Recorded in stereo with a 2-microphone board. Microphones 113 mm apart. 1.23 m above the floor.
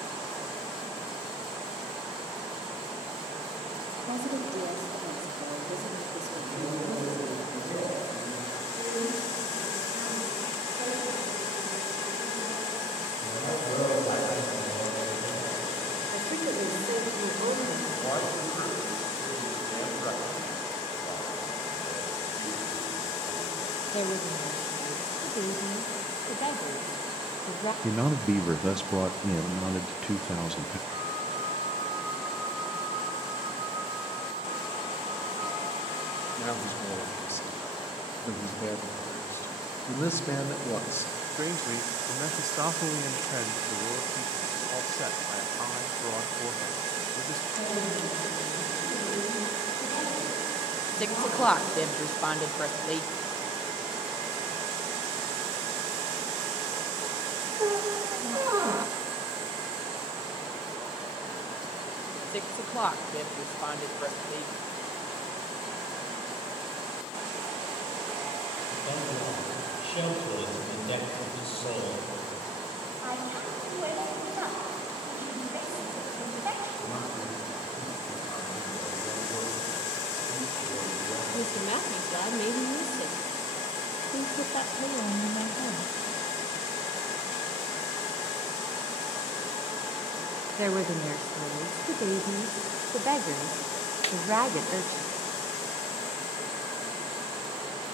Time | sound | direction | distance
4.1 | a woman speaking | 70° right (ahead or behind) | 2.5 m
6.4 | a man speaking | 25° right (ahead or behind) | 8.5 m
8.8 | a woman speaking | 45° right (ahead or behind) | 8.5 m
13.2 | a man speaking | 55° left (ahead or behind) | 9 m
16.1 | a woman speaking | 85° right | 3.5 m
17.9 | a man speaking | 35° left (ahead or behind) | 5.5 m
23.9 | a woman speaking | 55° left (ahead or behind) | 1.6 m
27.8 | a man speaking | 5° right (ahead or behind) | 0.6 m
30.9 | a flute | 45° right (ahead or behind) | 2 m
36.4 | a man speaking | 20° left (ahead or behind) | 1.6 m
41.4 | a man speaking | 30° right (ahead or behind) | 0.7 m
47.5 | a woman speaking | 50° left (ahead or behind) | 8 m
51.0 | a woman speaking | 10° left (ahead or behind) | 1.0 m
57.6 | a squeak | 25° right (ahead or behind) | 0.6 m
62.3 | a woman speaking | 15° left (ahead or behind) | 1.0 m
68.7 | a man speaking | 55° left (ahead or behind) | 6 m
73.0 | a woman speaking | 20° right (ahead or behind) | 6 m
76.8 | a man speaking | 20° left (ahead or behind) | 5 m
81.3 | a woman speaking | 65° left (ahead or behind) | 1.8 m
84.1 | a woman speaking | 65° left (ahead or behind) | 0.8 m
90.6 | a woman speaking | 20° right (ahead or behind) | 1.1 m
94.0 | a snare drum | 55° left (ahead or behind) | 0.9 m